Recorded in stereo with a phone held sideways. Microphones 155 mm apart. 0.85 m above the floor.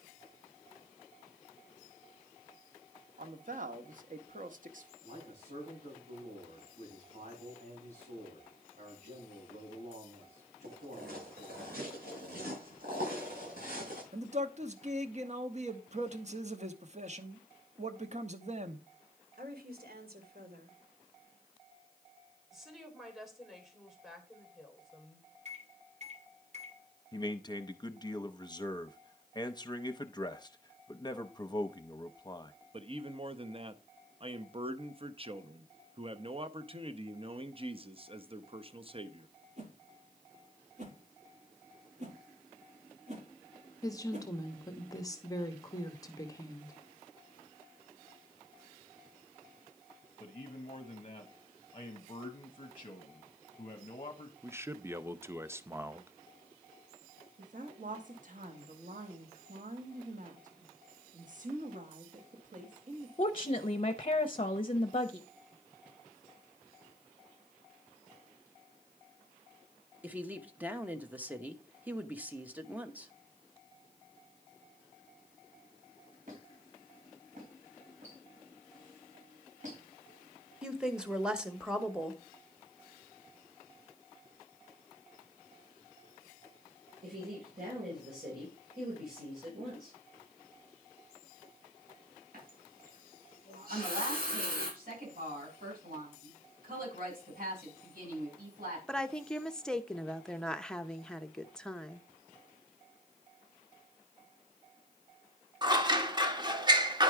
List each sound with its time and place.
3.2 s a man speaking: 60° right (ahead or behind), 1.0 m
5.0 s a man speaking: 50° right (ahead or behind), 7 m
10.6 s footsteps: 70° right (ahead or behind), 7.5 m
14.1 s a man speaking: 50° right (ahead or behind), 1.1 m
19.4 s a woman speaking: 75° right (ahead or behind), 2 m
22.5 s a woman speaking: centre (ahead or behind), 3 m
25.4 s a microwave: 45° right (ahead or behind), 1.9 m
27.1 s a man speaking: 25° left (ahead or behind), 0.6 m
32.7 s a man speaking: 35° right (ahead or behind), 0.7 m
39.6 s a whoosh: 50° right (ahead or behind), 8.5 m
43.8 s a woman speaking: 20° left (ahead or behind), 0.9 m
50.2 s a man speaking: 35° left (ahead or behind), 1.1 m
54.4 s a man speaking: 15° right (ahead or behind), 0.5 m
57.4 s a woman speaking: 55° right (ahead or behind), 1.3 m
63.2 s a woman speaking: 35° left (ahead or behind), 0.6 m
70.0 s a woman speaking: 10° right (ahead or behind), 1.0 m
76.3 s a squeak: 55° right (ahead or behind), 3.5 m
80.6 s a woman speaking: 5° right (ahead or behind), 1.0 m
87.0 s a woman speaking: 75° right (ahead or behind), 4.5 m
92.3 s a running tap: 70° right (ahead or behind), 5.5 m
93.7 s a woman speaking: 65° right (ahead or behind), 6.5 m
98.9 s a woman speaking: 5° left (ahead or behind), 0.7 m
105.6 s scissors: 30° right (ahead or behind), 1.0 m